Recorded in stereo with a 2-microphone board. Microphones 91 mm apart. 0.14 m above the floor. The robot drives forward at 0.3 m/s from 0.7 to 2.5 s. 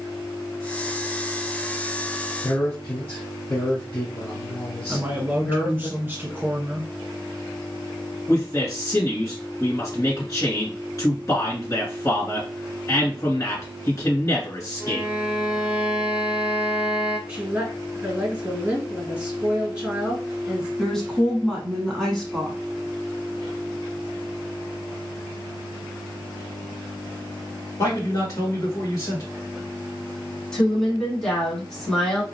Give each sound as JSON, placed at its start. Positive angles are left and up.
{"t": 2.4, "sound": "a man speaking", "side_deg": 25, "distance_m": 1.1}
{"t": 4.9, "sound": "a man speaking", "side_deg": -20, "distance_m": 1.5}
{"t": 8.3, "sound": "a man speaking", "side_deg": 35, "distance_m": 1.8}
{"t": 14.8, "sound": "a violin", "side_deg": -15, "distance_m": 0.7}
{"t": 17.3, "sound": "a woman speaking", "side_deg": -15, "distance_m": 1.6}
{"t": 20.8, "sound": "a woman speaking", "side_deg": 5, "distance_m": 1.0}
{"t": 27.8, "sound": "a man speaking", "side_deg": 45, "distance_m": 1.8}
{"t": 30.5, "sound": "a woman speaking", "side_deg": 5, "distance_m": 1.6}